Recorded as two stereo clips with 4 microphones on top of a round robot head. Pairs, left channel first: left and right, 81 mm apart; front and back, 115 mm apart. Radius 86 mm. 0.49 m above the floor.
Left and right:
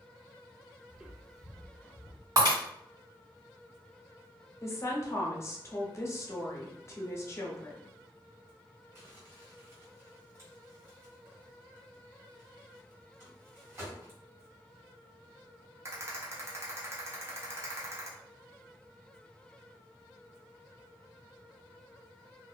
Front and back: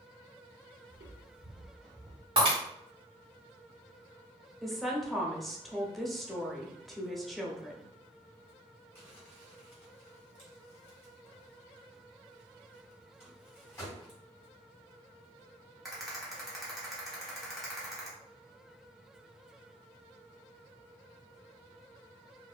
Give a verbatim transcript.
His son Thomas told this story to his children.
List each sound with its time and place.
0.9 s footsteps: 160° right, 0.9 m; by 2.3 s 115° left, 0.6 m
2.4 s breaking glass: 130° right, 1.6 m
4.6 s a woman speaking: 85° left, 0.7 m
8.9 s crumpling: 55° right, 1.6 m
15.8 s a rattle: 90° right, 1.0 m